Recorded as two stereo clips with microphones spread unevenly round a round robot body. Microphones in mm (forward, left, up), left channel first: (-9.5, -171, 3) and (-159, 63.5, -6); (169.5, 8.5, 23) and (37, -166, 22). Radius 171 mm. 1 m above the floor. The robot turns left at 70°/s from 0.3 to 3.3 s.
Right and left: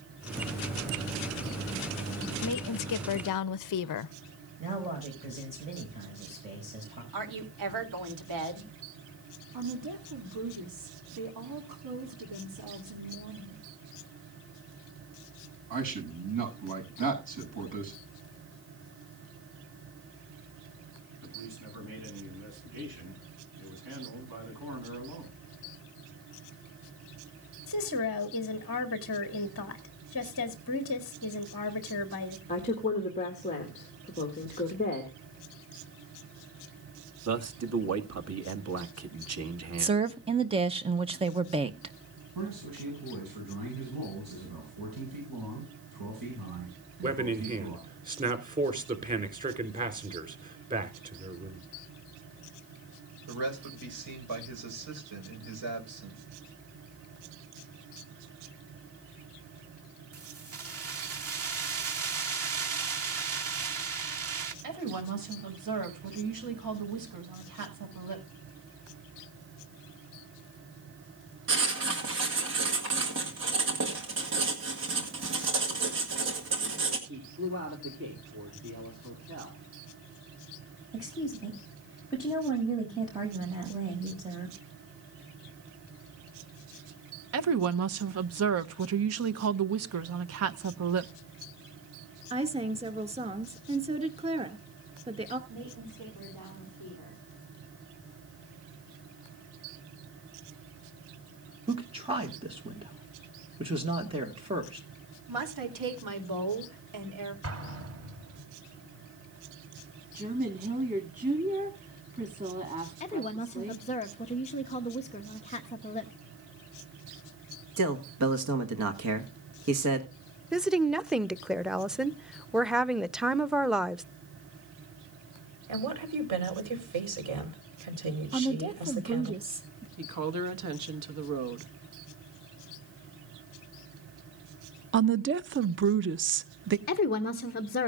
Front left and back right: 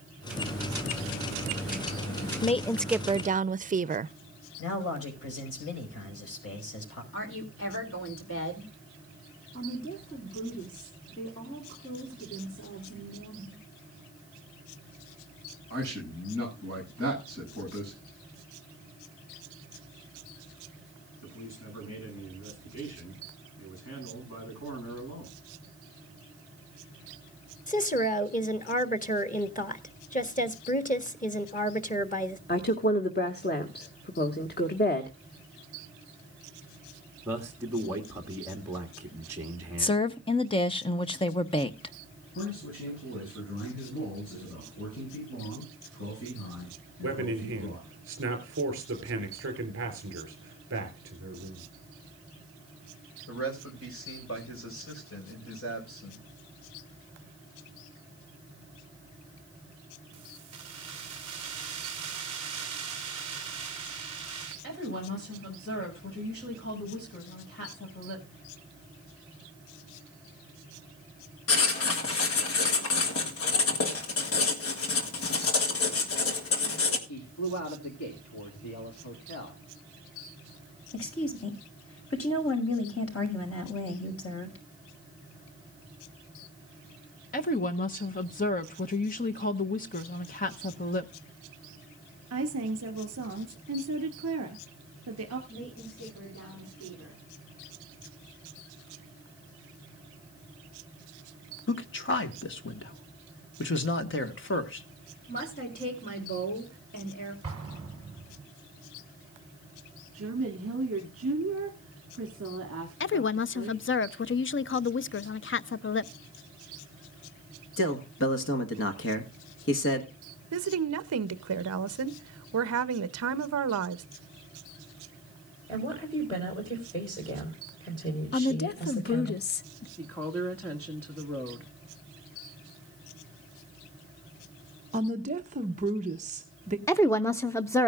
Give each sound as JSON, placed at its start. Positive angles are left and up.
{"t": 2.4, "sound": "a woman speaking", "azimuth_deg": -5, "distance_m": 0.5}
{"t": 4.6, "sound": "a man speaking", "azimuth_deg": 50, "distance_m": 5.0}
{"t": 7.1, "sound": "a woman speaking", "azimuth_deg": 100, "distance_m": 2.5}
{"t": 9.5, "sound": "a woman speaking", "azimuth_deg": 120, "distance_m": 2.5}
{"t": 15.7, "sound": "a man speaking", "azimuth_deg": 115, "distance_m": 7.5}
{"t": 21.2, "sound": "a man speaking", "azimuth_deg": 95, "distance_m": 8.5}
{"t": 27.7, "sound": "a woman speaking", "azimuth_deg": -5, "distance_m": 1.7}
{"t": 32.5, "sound": "a woman speaking", "azimuth_deg": 15, "distance_m": 1.6}
{"t": 37.2, "sound": "a man speaking", "azimuth_deg": 150, "distance_m": 1.7}
{"t": 39.8, "sound": "a woman speaking", "azimuth_deg": 85, "distance_m": 0.6}
{"t": 42.4, "sound": "a man speaking", "azimuth_deg": 105, "distance_m": 10.0}
{"t": 47.0, "sound": "a man speaking", "azimuth_deg": 180, "distance_m": 3.5}
{"t": 53.3, "sound": "a man speaking", "azimuth_deg": 105, "distance_m": 4.5}
{"t": 60.1, "sound": "keys jangling", "azimuth_deg": 160, "distance_m": 2.0}
{"t": 64.6, "sound": "a woman speaking", "azimuth_deg": 115, "distance_m": 5.5}
{"t": 71.5, "sound": "writing", "azimuth_deg": 70, "distance_m": 1.8}
{"t": 77.1, "sound": "a man speaking", "azimuth_deg": 65, "distance_m": 2.5}
{"t": 80.9, "sound": "a woman speaking", "azimuth_deg": 45, "distance_m": 6.0}
{"t": 87.3, "sound": "a woman speaking", "azimuth_deg": 105, "distance_m": 0.6}
{"t": 92.3, "sound": "a woman speaking", "azimuth_deg": -170, "distance_m": 2.0}
{"t": 95.5, "sound": "a woman speaking", "azimuth_deg": 115, "distance_m": 9.0}
{"t": 101.7, "sound": "a man speaking", "azimuth_deg": 55, "distance_m": 1.3}
{"t": 105.3, "sound": "a woman speaking", "azimuth_deg": 115, "distance_m": 3.0}
{"t": 107.4, "sound": "an explosion", "azimuth_deg": 155, "distance_m": 1.7}
{"t": 110.1, "sound": "a woman speaking", "azimuth_deg": -175, "distance_m": 2.5}
{"t": 113.0, "sound": "a woman speaking", "azimuth_deg": 15, "distance_m": 0.7}
{"t": 117.8, "sound": "a man speaking", "azimuth_deg": 85, "distance_m": 1.2}
{"t": 120.5, "sound": "a woman speaking", "azimuth_deg": -150, "distance_m": 0.6}
{"t": 125.7, "sound": "a woman speaking", "azimuth_deg": 130, "distance_m": 4.0}
{"t": 128.3, "sound": "a woman speaking", "azimuth_deg": 60, "distance_m": 0.6}
{"t": 130.0, "sound": "a woman speaking", "azimuth_deg": 135, "distance_m": 1.4}
{"t": 134.9, "sound": "a woman speaking", "azimuth_deg": 170, "distance_m": 0.6}
{"t": 136.9, "sound": "a woman speaking", "azimuth_deg": -20, "distance_m": 0.7}